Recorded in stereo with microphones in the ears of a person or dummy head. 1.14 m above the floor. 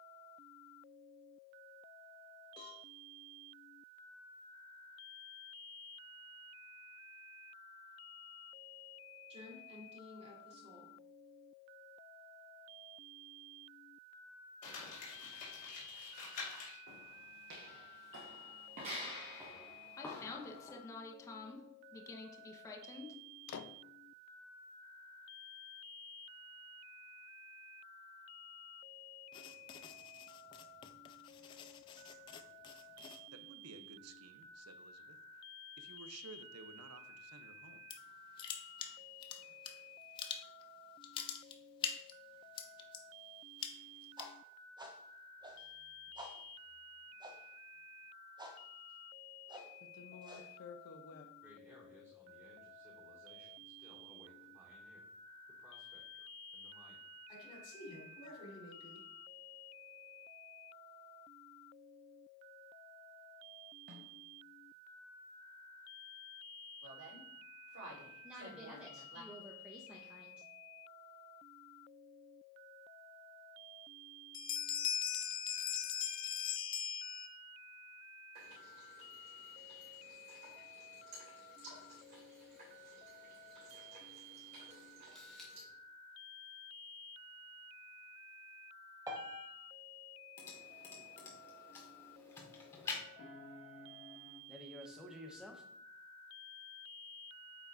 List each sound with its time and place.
2.6 s a cowbell: 20° left (ahead or behind), 0.7 m
9.3 s a woman speaking: 35° right (ahead or behind), 2 m
14.6 s crumpling: 55° left (ahead or behind), 2.5 m
16.9 s footsteps: 65° right (ahead or behind), 3 m; by 20.8 s 25° left (ahead or behind), 2.5 m
20.0 s a woman speaking: 15° left (ahead or behind), 1.0 m
23.5 s a door slam: 75° left (ahead or behind), 0.5 m
29.3 s writing: 25° left (ahead or behind), 0.6 m
33.3 s a man speaking: 80° right, 0.7 m
37.9 s crushing: 25° left (ahead or behind), 1.1 m
44.2 s a whoosh: 20° right (ahead or behind), 0.8 m
49.8 s a woman speaking: 90° left, 0.7 m
51.4 s a man speaking: 15° right (ahead or behind), 3.5 m
57.3 s a man speaking: 30° left (ahead or behind), 3.5 m
63.9 s a snare drum: 40° right (ahead or behind), 1.2 m
66.8 s a woman speaking: 85° right, 3.5 m
68.2 s a woman speaking: 10° right (ahead or behind), 1.1 m
74.3 s a bell: 25° left (ahead or behind), 0.6 m
78.3 s a running tap: 50° right (ahead or behind), 3 m
85.1 s a camera shutter: centre (ahead or behind), 1.6 m
89.1 s a piano: 15° right (ahead or behind), 1.2 m
90.4 s typing on a keyboard: 15° left (ahead or behind), 1.7 m
93.2 s a piano: 80° left, 1.7 m
94.5 s a man speaking: 5° right (ahead or behind), 1.0 m